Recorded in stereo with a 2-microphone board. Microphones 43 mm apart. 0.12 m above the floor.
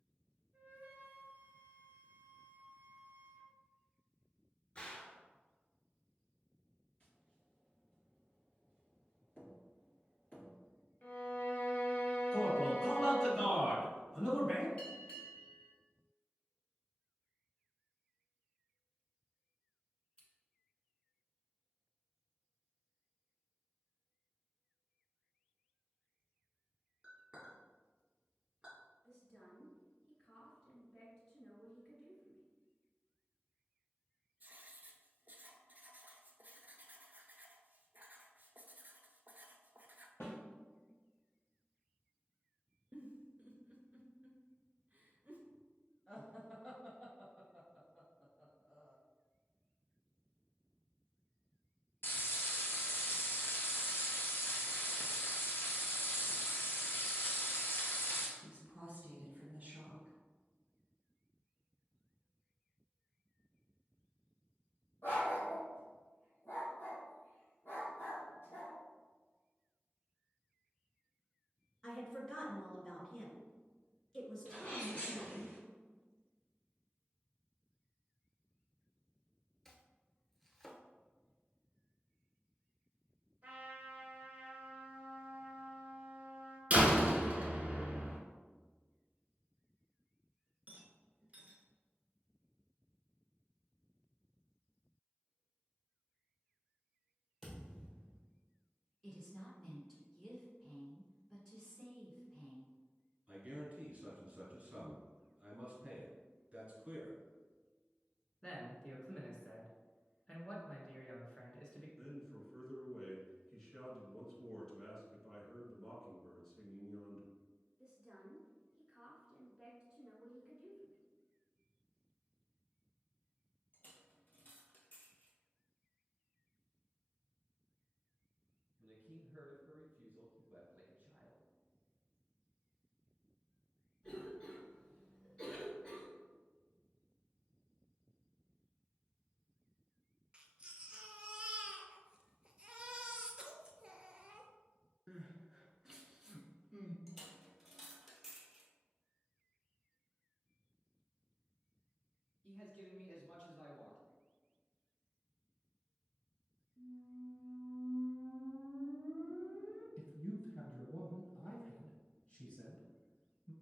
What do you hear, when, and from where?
0.5 s a flute: 35° right (ahead or behind), 1.4 m
4.8 s a gunshot: 25° left (ahead or behind), 0.7 m
7.0 s tapping: 30° left (ahead or behind), 2.0 m
11.0 s a violin: 45° left (ahead or behind), 0.5 m
12.3 s a man speaking: 15° left (ahead or behind), 1.5 m
14.8 s a bell: 40° left (ahead or behind), 1.2 m
20.2 s scissors: 25° left (ahead or behind), 1.0 m
27.0 s a clink: 20° right (ahead or behind), 1.2 m
29.0 s a woman speaking: 15° left (ahead or behind), 1.7 m
34.4 s writing: 45° right (ahead or behind), 0.5 m
40.2 s a snare drum: 65° left (ahead or behind), 1.6 m
42.9 s a giggle: 35° right (ahead or behind), 0.7 m
46.1 s laughter: 20° left (ahead or behind), 1.3 m
52.0 s frying: 55° left (ahead or behind), 0.9 m
58.4 s a woman speaking: 35° right (ahead or behind), 1.5 m
65.0 s a dog barking: 55° left (ahead or behind), 1.7 m
71.8 s a woman speaking: 15° left (ahead or behind), 1.4 m
74.5 s a sneeze: 35° left (ahead or behind), 2.0 m
79.7 s chopping: 10° left (ahead or behind), 0.6 m
83.4 s a trumpet: 30° right (ahead or behind), 1.4 m
86.7 s a door slam: 30° right (ahead or behind), 1.0 m
90.7 s a rattle: 30° right (ahead or behind), 0.8 m
97.4 s a thud: 10° left (ahead or behind), 1.9 m
99.0 s a woman speaking: 15° left (ahead or behind), 1.1 m
103.3 s a man speaking: 30° right (ahead or behind), 1.2 m
108.4 s a man speaking: 25° left (ahead or behind), 1.1 m
112.0 s a man speaking: 10° left (ahead or behind), 1.2 m
117.8 s a woman speaking: 20° right (ahead or behind), 1.2 m
123.7 s a dropped coin: 45° left (ahead or behind), 1.0 m
128.8 s a man speaking: 40° right (ahead or behind), 1.4 m
134.0 s a cough: 25° left (ahead or behind), 1.2 m
140.3 s a baby crying: 25° right (ahead or behind), 0.6 m
145.1 s crying: 10° right (ahead or behind), 0.6 m
147.1 s a dropped coin: centre (ahead or behind), 1.3 m
152.4 s a man speaking: 30° left (ahead or behind), 1.9 m
156.8 s a squeak: 15° right (ahead or behind), 1.5 m
160.0 s a man speaking: 35° left (ahead or behind), 1.6 m